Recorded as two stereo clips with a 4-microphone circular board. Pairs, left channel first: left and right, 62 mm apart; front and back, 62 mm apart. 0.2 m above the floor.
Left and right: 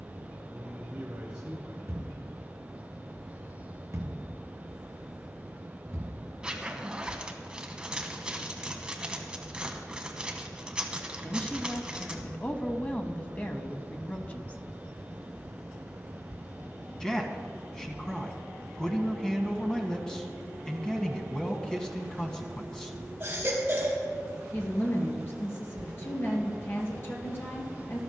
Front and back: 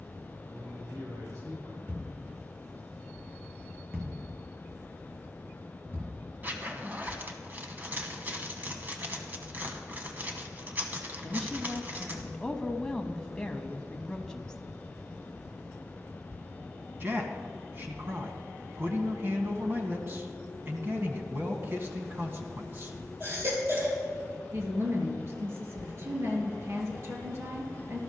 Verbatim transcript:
And she left her, overwhelmed with Barry with reproaches. Jack, she cried, putting her hand over my lips and getting it well kissed in consequence. His linen, which consisted of two men with cans of turpentine and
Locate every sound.
0.5 s a man speaking: 165° right, 4.5 m
1.9 s a thud: 130° right, 2.0 m
6.4 s a zipper: 155° right, 1.3 m
11.2 s a woman speaking: 65° left, 1.0 m
17.0 s a man speaking: 165° left, 1.7 m
23.2 s a baby crying: 140° right, 3.5 m
24.5 s a woman speaking: 140° left, 3 m